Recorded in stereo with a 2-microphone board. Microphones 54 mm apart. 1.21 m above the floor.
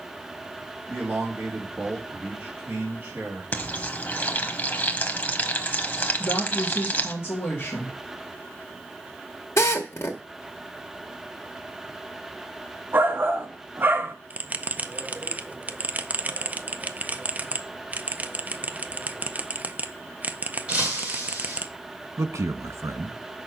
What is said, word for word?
The elongated bulk of each clean chair. That was his consolation. Look here, my friend.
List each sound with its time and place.
0.9 s a man speaking: 35° right (ahead or behind), 2.5 m
3.5 s frying: 35° left (ahead or behind), 1.0 m
6.2 s a woman speaking: 45° left (ahead or behind), 1.8 m
9.6 s a drill: 60° left (ahead or behind), 1.4 m
12.9 s a shout: 40° right (ahead or behind), 1.4 m
14.3 s a bell: 30° right (ahead or behind), 0.5 m
20.7 s breaking glass: 20° right (ahead or behind), 4.5 m
22.2 s a man speaking: 70° right (ahead or behind), 1.1 m